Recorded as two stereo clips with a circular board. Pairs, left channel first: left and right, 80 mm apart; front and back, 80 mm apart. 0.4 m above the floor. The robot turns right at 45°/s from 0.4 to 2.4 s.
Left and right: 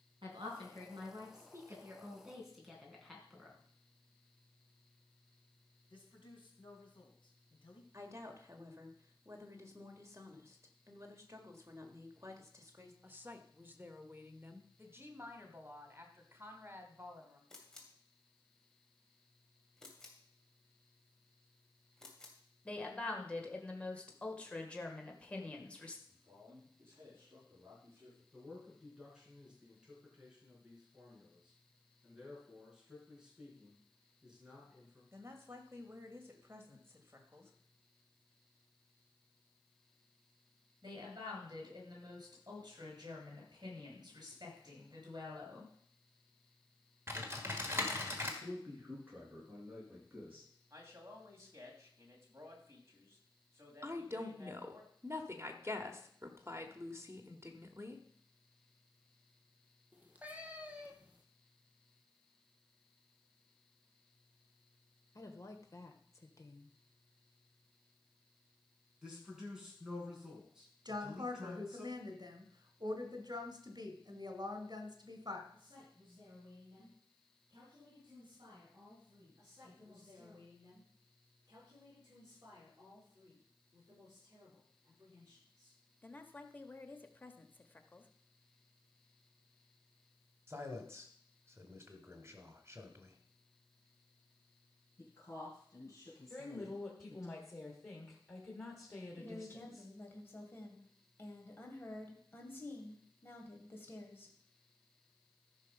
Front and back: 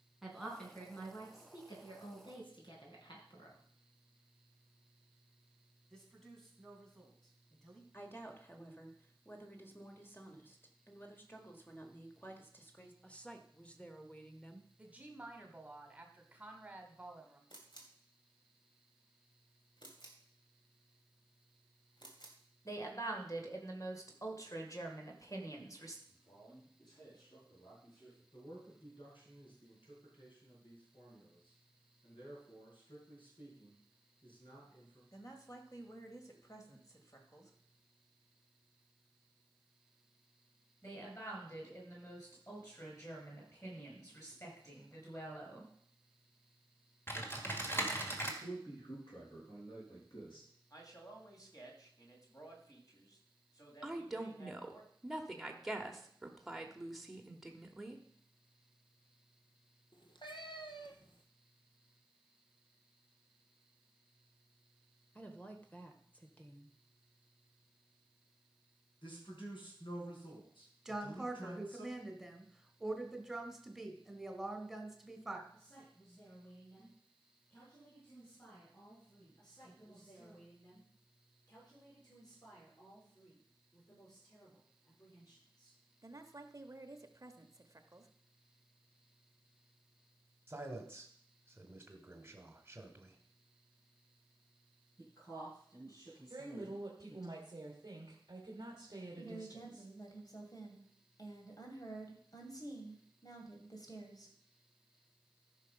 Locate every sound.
0.2 s a woman speaking: 90° right, 3.5 m; by 3.6 s straight ahead, 3.5 m
5.9 s a man speaking: 85° left, 3 m
7.9 s a woman speaking: 50° right, 1.6 m
13.0 s a woman speaking: 55° right, 1.0 m
14.8 s a woman speaking: 120° right, 1.6 m
17.5 s a camera shutter: 10° left, 1.9 m
22.6 s a woman speaking: 20° left, 1.8 m
26.1 s a man speaking: 30° right, 7 m
28.3 s a man speaking: 5° right, 5 m
35.1 s a woman speaking: 35° right, 2 m
40.8 s a woman speaking: 50° right, 6 m
47.1 s typing on a keyboard: 45° right, 1.6 m
48.4 s a man speaking: 20° right, 5 m
50.7 s a man speaking: 35° right, 3 m
53.8 s a woman speaking: 95° right, 1.2 m
59.9 s a cat meowing: 15° right, 1.2 m
65.2 s a woman speaking: 65° left, 1.3 m
69.0 s a man speaking: 10° right, 5 m
70.8 s a woman speaking: 90° right, 1.7 m
75.5 s a woman speaking: 55° right, 4.5 m
79.4 s a woman speaking: 40° right, 7.5 m
86.0 s a woman speaking: 150° left, 1.0 m
90.5 s a man speaking: 130° right, 1.4 m
95.0 s a woman speaking: 45° left, 3.5 m
96.3 s a woman speaking: 145° left, 1.8 m
99.2 s a woman speaking: 30° left, 2.5 m